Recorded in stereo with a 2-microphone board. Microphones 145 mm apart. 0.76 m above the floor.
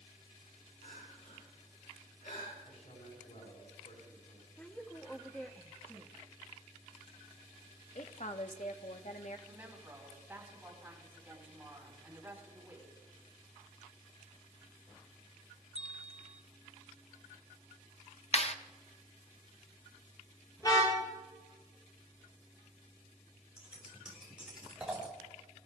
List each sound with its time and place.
0.8 s crying: 75° left (ahead or behind), 9.5 m
2.6 s a man speaking: 70° left (ahead or behind), 6 m
4.6 s a woman speaking: 10° left (ahead or behind), 1.4 m
8.0 s a woman speaking: 55° left (ahead or behind), 1.0 m
9.5 s a woman speaking: 15° right (ahead or behind), 5.5 m
15.8 s a bell: 45° right (ahead or behind), 0.5 m
18.3 s a clap: 45° left (ahead or behind), 0.8 m
20.6 s a car horn: 25° left (ahead or behind), 8.5 m
23.6 s scissors: 5° right (ahead or behind), 6 m